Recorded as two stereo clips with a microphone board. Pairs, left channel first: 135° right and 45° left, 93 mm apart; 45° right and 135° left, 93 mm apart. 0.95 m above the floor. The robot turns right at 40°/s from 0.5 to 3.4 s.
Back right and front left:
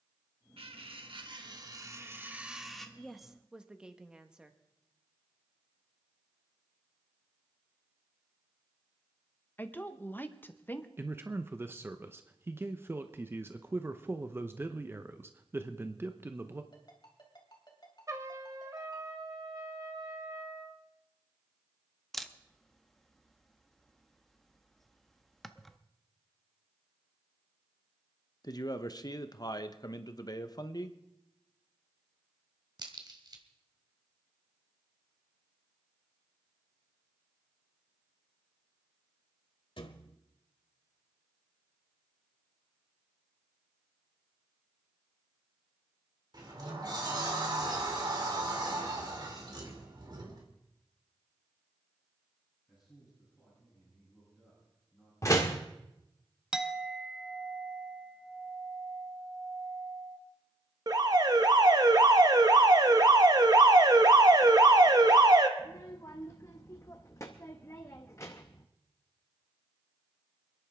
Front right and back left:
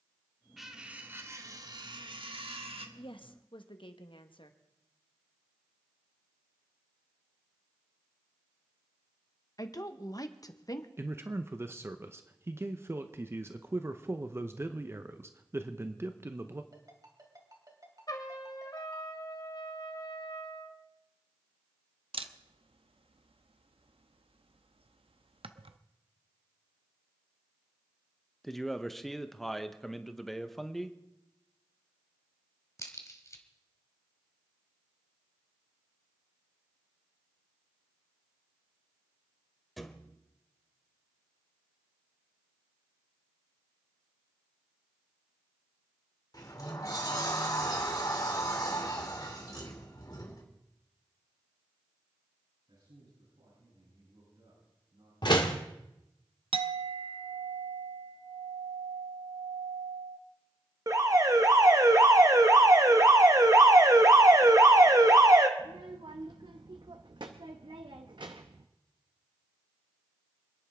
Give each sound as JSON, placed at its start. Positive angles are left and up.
{"t": 0.6, "sound": "cutlery clinking", "azimuth_deg": 45, "distance_m": 1.2}
{"t": 3.0, "sound": "a woman speaking", "azimuth_deg": -55, "distance_m": 1.2}
{"t": 9.6, "sound": "a woman speaking", "azimuth_deg": -75, "distance_m": 1.0}
{"t": 11.0, "sound": "a man speaking", "azimuth_deg": 90, "distance_m": 0.7}
{"t": 16.7, "sound": "a ringtone", "azimuth_deg": -175, "distance_m": 3.0}
{"t": 18.1, "sound": "a trumpet", "azimuth_deg": -5, "distance_m": 1.3}
{"t": 22.1, "sound": "a camera shutter", "azimuth_deg": 135, "distance_m": 0.7}
{"t": 28.4, "sound": "a man speaking", "azimuth_deg": -135, "distance_m": 0.8}
{"t": 32.8, "sound": "a crack", "azimuth_deg": 10, "distance_m": 1.6}
{"t": 39.8, "sound": "a thud", "azimuth_deg": -135, "distance_m": 1.1}
{"t": 46.3, "sound": "a sliding door", "azimuth_deg": 0, "distance_m": 2.5}
{"t": 52.7, "sound": "a man speaking", "azimuth_deg": 130, "distance_m": 8.5}
{"t": 55.2, "sound": "a door slam", "azimuth_deg": -80, "distance_m": 1.5}
{"t": 56.5, "sound": "a clink", "azimuth_deg": 125, "distance_m": 0.7}
{"t": 60.9, "sound": "an alarm", "azimuth_deg": 85, "distance_m": 1.1}
{"t": 65.6, "sound": "a child speaking", "azimuth_deg": 165, "distance_m": 0.7}